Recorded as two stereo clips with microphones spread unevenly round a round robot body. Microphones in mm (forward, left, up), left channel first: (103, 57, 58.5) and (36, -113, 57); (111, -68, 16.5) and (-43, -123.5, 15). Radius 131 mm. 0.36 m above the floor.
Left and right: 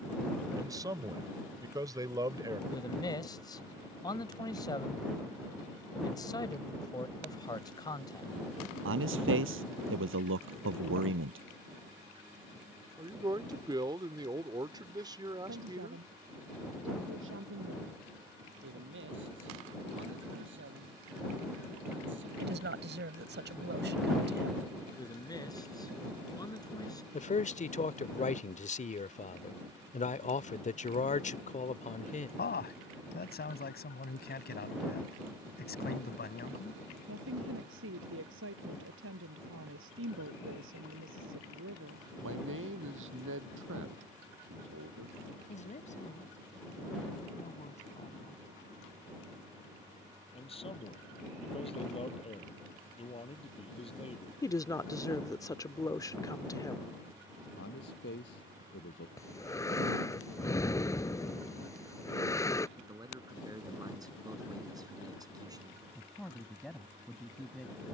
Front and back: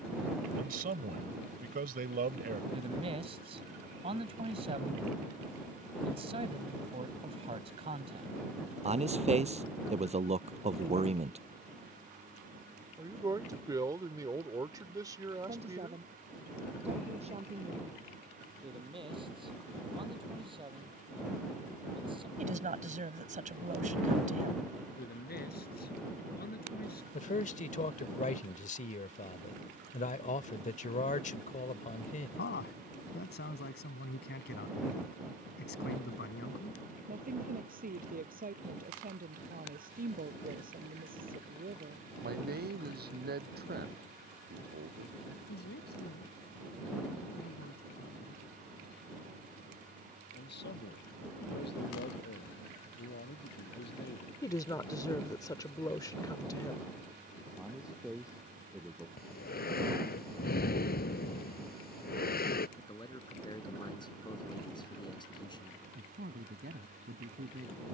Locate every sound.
0.6 s a man speaking: straight behind
2.7 s a man speaking: 140° left
8.8 s a man speaking: 110° right
13.0 s a man speaking: 140° right
15.5 s a woman speaking: 110° right
18.6 s a man speaking: 100° right
22.4 s a woman speaking: 130° right
25.0 s a man speaking: straight ahead
27.1 s a man speaking: 40° left
32.4 s a man speaking: 40° left
37.1 s a woman speaking: 130° right
42.2 s a man speaking: 140° right
45.5 s a woman speaking: 20° left
50.3 s a man speaking: 10° left
54.4 s a woman speaking: 35° left
57.6 s a man speaking: 110° left
59.2 s breathing: 5° right
62.8 s a man speaking: 45° right
66.0 s a man speaking: 155° left